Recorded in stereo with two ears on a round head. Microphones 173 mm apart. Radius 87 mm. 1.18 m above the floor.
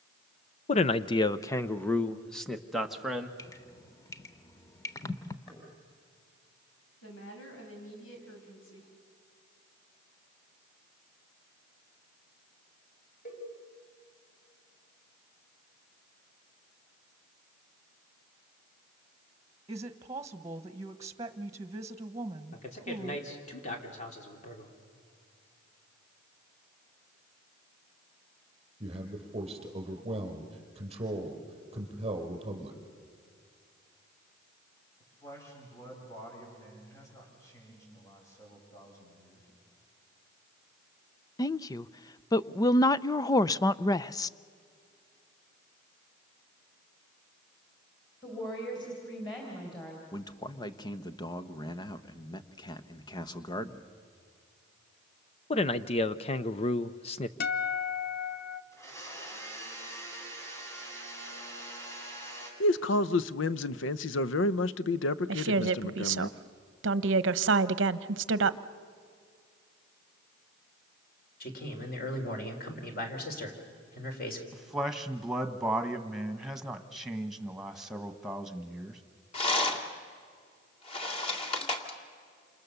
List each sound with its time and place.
0.7 s a man speaking: 40° left (ahead or behind), 0.7 m; by 3.3 s 5° right (ahead or behind), 1.8 m
3.4 s dripping: 15° left (ahead or behind), 0.9 m
5.5 s knocking: 30° left (ahead or behind), 6.5 m
7.0 s a woman speaking: 90° left, 6.5 m
13.2 s a cowbell: 45° left (ahead or behind), 6.5 m
19.7 s a woman speaking: 15° right (ahead or behind), 1.1 m
22.5 s a man speaking: 45° left (ahead or behind), 3.5 m
28.8 s a man speaking: 30° right (ahead or behind), 5 m
35.0 s a man speaking: 15° left (ahead or behind), 7 m
41.4 s a woman speaking: 20° left (ahead or behind), 0.5 m
48.2 s a woman speaking: 25° left (ahead or behind), 4 m
50.1 s a man speaking: 25° left (ahead or behind), 1.2 m
55.5 s a man speaking: 35° left (ahead or behind), 0.7 m
57.4 s a guitar: 55° left (ahead or behind), 0.9 m
58.7 s a blender: 15° left (ahead or behind), 8 m
62.6 s a man speaking: 75° left (ahead or behind), 0.7 m
65.3 s a woman speaking: 75° right (ahead or behind), 0.9 m
71.4 s a man speaking: 50° left (ahead or behind), 4 m
74.5 s a man speaking: 5° right (ahead or behind), 1.5 m
79.3 s a rattle: 30° left (ahead or behind), 2 m